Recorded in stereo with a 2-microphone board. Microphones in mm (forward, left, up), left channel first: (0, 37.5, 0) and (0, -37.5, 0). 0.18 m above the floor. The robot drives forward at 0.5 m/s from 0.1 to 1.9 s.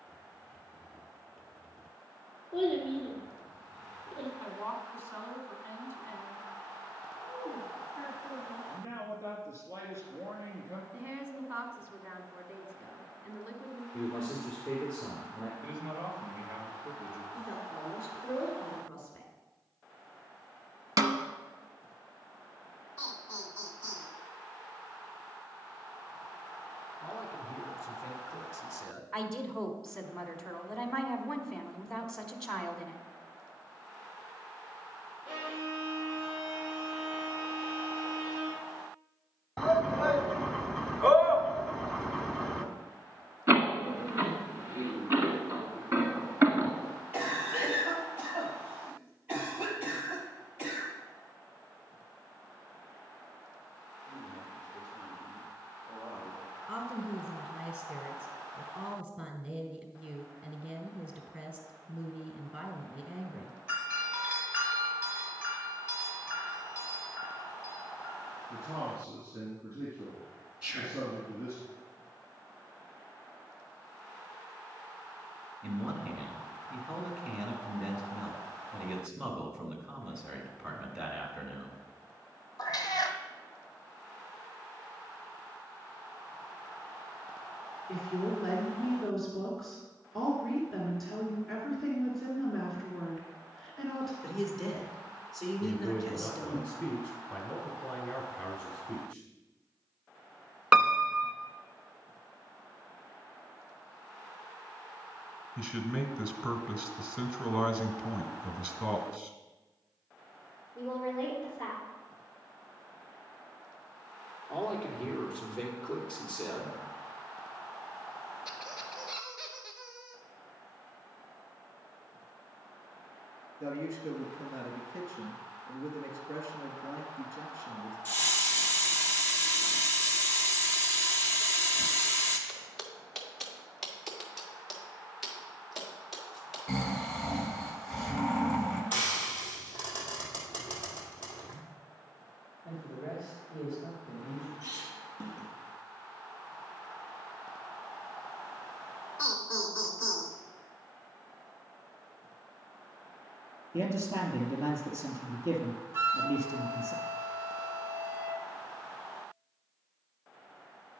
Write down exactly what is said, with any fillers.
What does it mean? I walk the cellar from end to end. Now, without the slightest warning, come. The hares and the foxes were gone four days ago, and the liquid was. He was my sister's favorite son, and I. It is not often we have the privilege of. He felt almost thrilled by the prospect. All I could hear was some faint clicks, he said. I did hope, said the mother turtle, that I might have one family without such a child in it. Often he is in the highest spirits, with all the spontaneity of youth, and again he is depressed, moody, and violently angry. The Thomases, in particular, are subject to this. In one hand, he held a can of condensed milk that he had smuggled from the commissary department that afternoon. If you'll lend me those books, I'll read them and tell you everything that's in them afterward. And I'll t- But he is dead, so you need not get a stone. Speech by multiplying our powers of speech. He should make this purpose the centralizing point of his thoughts. We will relate the fact. All I could hear were some faint clicks, he said. Daryushka would come out of the kitchen, and with an expression of blank dejection would... And for the rest, he is up and into... The understanding demands that something be given, at least in the concept.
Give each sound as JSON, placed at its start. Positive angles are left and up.
{"t": 2.5, "sound": "a child speaking", "side_deg": 0, "distance_m": 4.5}
{"t": 4.4, "sound": "a woman speaking", "side_deg": 25, "distance_m": 1.7}
{"t": 7.1, "sound": "a woman speaking", "side_deg": 40, "distance_m": 3.0}
{"t": 8.7, "sound": "a man speaking", "side_deg": -40, "distance_m": 3.0}
{"t": 10.9, "sound": "a woman speaking", "side_deg": -20, "distance_m": 1.5}
{"t": 13.9, "sound": "a man speaking", "side_deg": 15, "distance_m": 2.0}
{"t": 15.6, "sound": "a man speaking", "side_deg": -25, "distance_m": 2.5}
{"t": 17.3, "sound": "a woman speaking", "side_deg": 25, "distance_m": 2.0}
{"t": 21.0, "sound": "a snare drum", "side_deg": -50, "distance_m": 0.8}
{"t": 23.0, "sound": "laughter", "side_deg": 20, "distance_m": 1.5}
{"t": 27.0, "sound": "a man speaking", "side_deg": 35, "distance_m": 1.7}
{"t": 29.1, "sound": "a woman speaking", "side_deg": 10, "distance_m": 1.1}
{"t": 35.2, "sound": "a violin", "side_deg": -20, "distance_m": 4.0}
{"t": 39.6, "sound": "a shout", "side_deg": 5, "distance_m": 1.1}
{"t": 43.5, "sound": "a door slam", "side_deg": -35, "distance_m": 1.4}
{"t": 47.1, "sound": "a cough", "side_deg": -25, "distance_m": 4.0}
{"t": 54.1, "sound": "a woman speaking", "side_deg": -15, "distance_m": 4.0}
{"t": 56.7, "sound": "a woman speaking", "side_deg": -10, "distance_m": 1.0}
{"t": 63.7, "sound": "a doorbell", "side_deg": -20, "distance_m": 2.5}
{"t": 68.5, "sound": "a man speaking", "side_deg": -35, "distance_m": 2.5}
{"t": 70.6, "sound": "whispering", "side_deg": -15, "distance_m": 2.0}
{"t": 75.6, "sound": "a man speaking", "side_deg": -15, "distance_m": 1.6}
{"t": 82.6, "sound": "a cat meowing", "side_deg": 60, "distance_m": 0.9}
{"t": 87.9, "sound": "a woman speaking", "side_deg": 0, "distance_m": 2.0}
{"t": 94.2, "sound": "a man speaking", "side_deg": 5, "distance_m": 2.5}
{"t": 95.6, "sound": "a man speaking", "side_deg": 15, "distance_m": 1.2}
{"t": 100.7, "sound": "a piano", "side_deg": -15, "distance_m": 0.5}
{"t": 105.6, "sound": "a man speaking", "side_deg": 0, "distance_m": 1.0}
{"t": 110.8, "sound": "a woman speaking", "side_deg": 20, "distance_m": 3.5}
{"t": 114.5, "sound": "a man speaking", "side_deg": 15, "distance_m": 3.0}
{"t": 118.5, "sound": "a squeak", "side_deg": -10, "distance_m": 1.4}
{"t": 123.6, "sound": "a man speaking", "side_deg": -40, "distance_m": 2.5}
{"t": 128.1, "sound": "a hiss", "side_deg": 25, "distance_m": 0.8}
{"t": 132.5, "sound": "footsteps", "side_deg": 5, "distance_m": 1.6}
{"t": 136.7, "sound": "snoring", "side_deg": 10, "distance_m": 1.9}
{"t": 138.9, "sound": "frying", "side_deg": 25, "distance_m": 2.0}
{"t": 142.7, "sound": "a man speaking", "side_deg": -10, "distance_m": 2.5}
{"t": 144.6, "sound": "a squeak", "side_deg": -45, "distance_m": 3.0}
{"t": 149.2, "sound": "laughter", "side_deg": 25, "distance_m": 2.0}
{"t": 153.7, "sound": "a man speaking", "side_deg": -40, "distance_m": 2.0}
{"t": 155.9, "sound": "a flute", "side_deg": -35, "distance_m": 0.7}